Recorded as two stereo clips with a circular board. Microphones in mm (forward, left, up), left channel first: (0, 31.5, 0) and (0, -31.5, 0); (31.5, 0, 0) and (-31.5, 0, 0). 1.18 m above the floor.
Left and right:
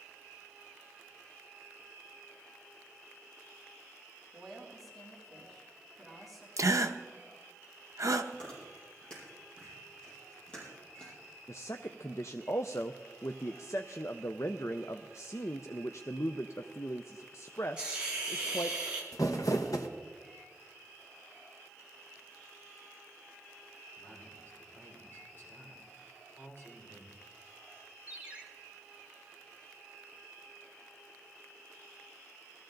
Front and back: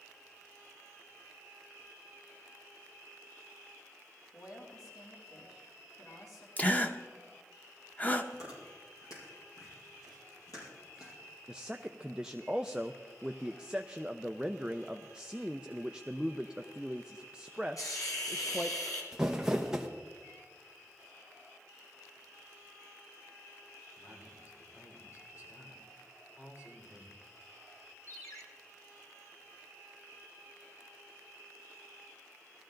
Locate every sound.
4.3 s a woman speaking: straight ahead, 3 m
6.6 s a gasp: 65° right, 0.8 m
8.3 s chewing: 15° left, 6.5 m
11.5 s a man speaking: 105° left, 0.5 m
17.8 s a hiss: 20° right, 2.5 m
19.1 s crumpling: 100° left, 1.1 m
24.0 s a man speaking: 35° left, 3.5 m
28.1 s a ringtone: 25° right, 2.5 m